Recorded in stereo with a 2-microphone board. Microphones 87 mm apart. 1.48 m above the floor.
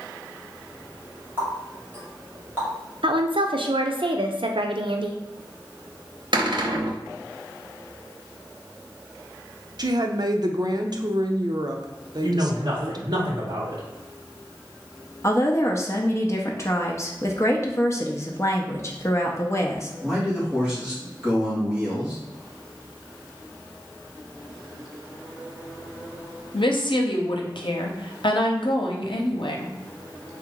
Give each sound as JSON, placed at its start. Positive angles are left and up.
{"t": 1.4, "sound": "a running tap", "side_deg": -25, "distance_m": 2.0}
{"t": 3.0, "sound": "a woman speaking", "side_deg": -85, "distance_m": 0.6}
{"t": 6.3, "sound": "a cupboard door", "side_deg": -65, "distance_m": 0.8}
{"t": 9.8, "sound": "a woman speaking", "side_deg": -55, "distance_m": 0.5}
{"t": 12.2, "sound": "a man speaking", "side_deg": -55, "distance_m": 1.4}
{"t": 15.2, "sound": "a woman speaking", "side_deg": 35, "distance_m": 0.6}
{"t": 20.0, "sound": "a man speaking", "side_deg": -10, "distance_m": 2.0}
{"t": 26.5, "sound": "a woman speaking", "side_deg": 75, "distance_m": 0.8}